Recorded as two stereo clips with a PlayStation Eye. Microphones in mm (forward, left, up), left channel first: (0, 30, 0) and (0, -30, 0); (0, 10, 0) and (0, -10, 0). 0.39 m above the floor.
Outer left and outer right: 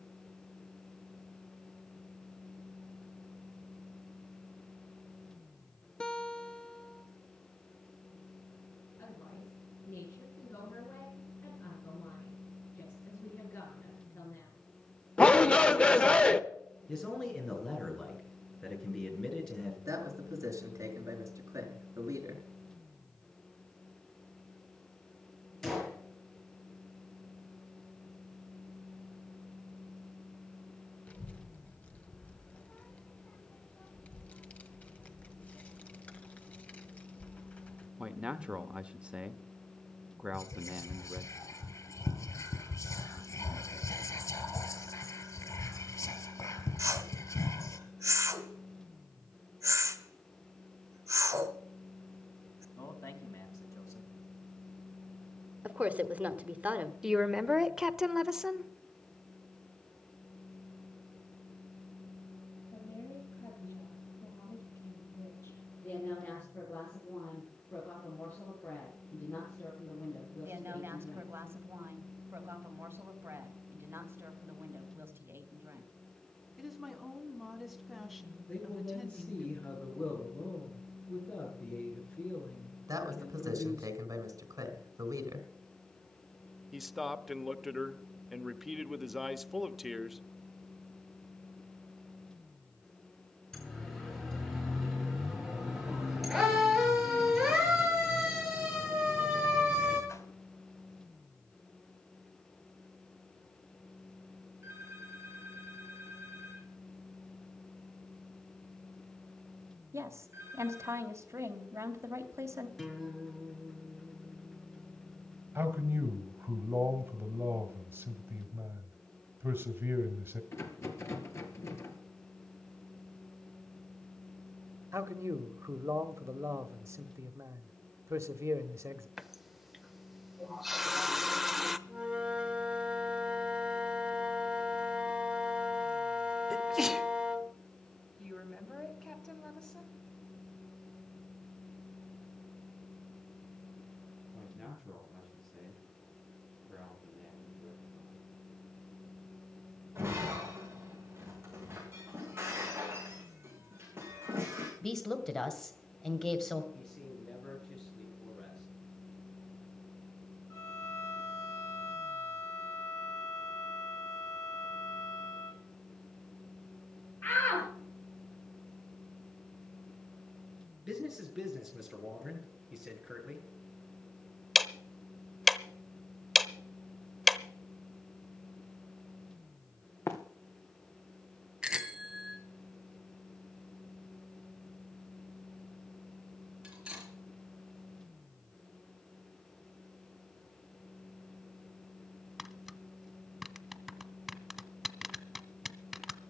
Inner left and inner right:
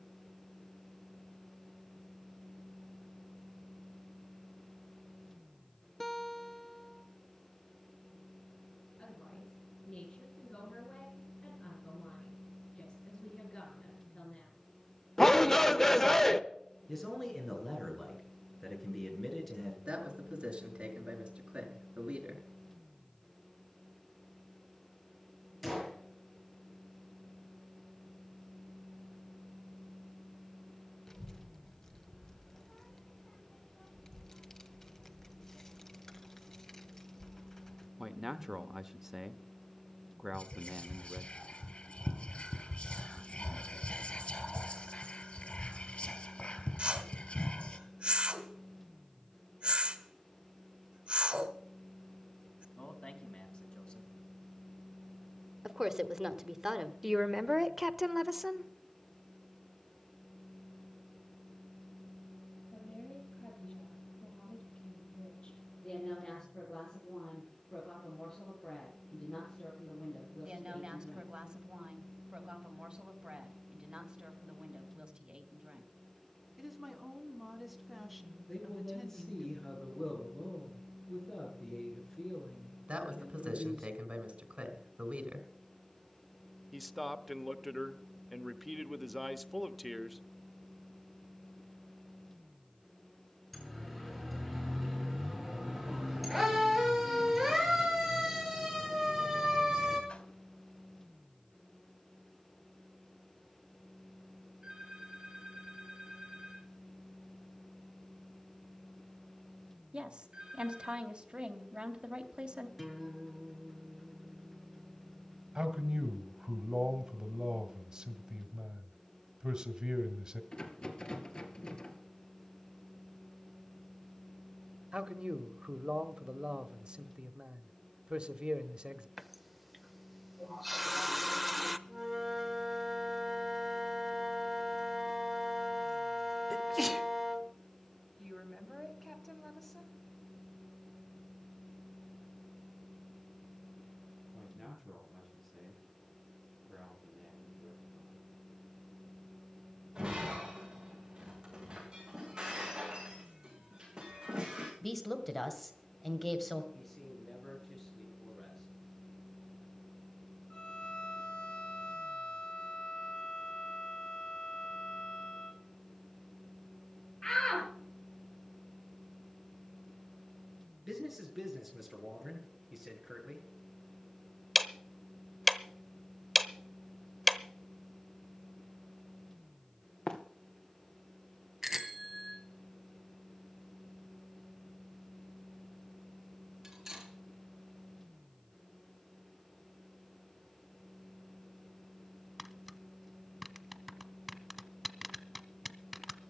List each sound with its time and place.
6.0 s a guitar: 15° left (ahead or behind), 1.7 m
9.0 s a woman speaking: 40° left (ahead or behind), 5.5 m
15.2 s a shout: 15° left (ahead or behind), 0.9 m
16.9 s a man speaking: 10° left (ahead or behind), 7 m
19.9 s a man speaking: 60° right (ahead or behind), 5 m
25.6 s a gunshot: 5° left (ahead or behind), 8 m
31.1 s a child speaking: 25° left (ahead or behind), 1.3 m
38.0 s a man speaking: 20° right (ahead or behind), 0.9 m
40.3 s whispering: 60° left (ahead or behind), 3.5 m
46.8 s a whoosh: 60° right (ahead or behind), 1.4 m
52.8 s a man speaking: 60° left (ahead or behind), 3.5 m
55.6 s a woman speaking: 25° right (ahead or behind), 1.1 m
57.0 s a woman speaking: 10° right (ahead or behind), 0.9 m
62.7 s a woman speaking: 55° left (ahead or behind), 10 m
65.8 s a woman speaking: 30° left (ahead or behind), 8.5 m
70.4 s a woman speaking: 45° right (ahead or behind), 3 m
76.6 s a woman speaking: centre (ahead or behind), 2.5 m
78.5 s a man speaking: 25° left (ahead or behind), 7 m
82.9 s a man speaking: 75° right (ahead or behind), 3.5 m
86.7 s a man speaking: 5° right (ahead or behind), 0.8 m
93.5 s a siren: 10° left (ahead or behind), 6.5 m; by 100.0 s 15° right (ahead or behind), 11 m
100.1 s a whoosh: 65° left (ahead or behind), 3 m
104.6 s a phone ringing: 40° right (ahead or behind), 7.5 m
109.9 s a woman speaking: 55° right (ahead or behind), 2.5 m
112.8 s a guitar: centre (ahead or behind), 4.5 m
115.5 s a man speaking: 45° right (ahead or behind), 1.7 m
120.5 s a rattle: 45° left (ahead or behind), 2.5 m
124.9 s a man speaking: 50° right (ahead or behind), 1.3 m
129.2 s a running tap: 5° right (ahead or behind), 0.9 m
131.9 s a flute: 15° right (ahead or behind), 1.1 m
136.5 s a sneeze: 5° right (ahead or behind), 1.0 m
138.2 s a woman speaking: 10° left (ahead or behind), 2.5 m
144.3 s a man speaking: 5° left (ahead or behind), 7.5 m
149.9 s breaking glass: 40° right (ahead or behind), 8 m
154.8 s a woman speaking: 5° left (ahead or behind), 1.9 m
156.7 s a man speaking: 10° left (ahead or behind), 6 m
160.5 s a violin: 55° left (ahead or behind), 1.8 m
167.2 s a shout: 35° left (ahead or behind), 6.5 m
170.8 s a man speaking: 5° right (ahead or behind), 6.5 m
174.6 s ticking: centre (ahead or behind), 1.0 m
180.1 s running footsteps: 45° left (ahead or behind), 2.5 m
181.6 s a bicycle bell: 15° right (ahead or behind), 2 m
186.6 s cutlery clinking: 20° right (ahead or behind), 5 m
192.4 s tapping: 5° right (ahead or behind), 1.1 m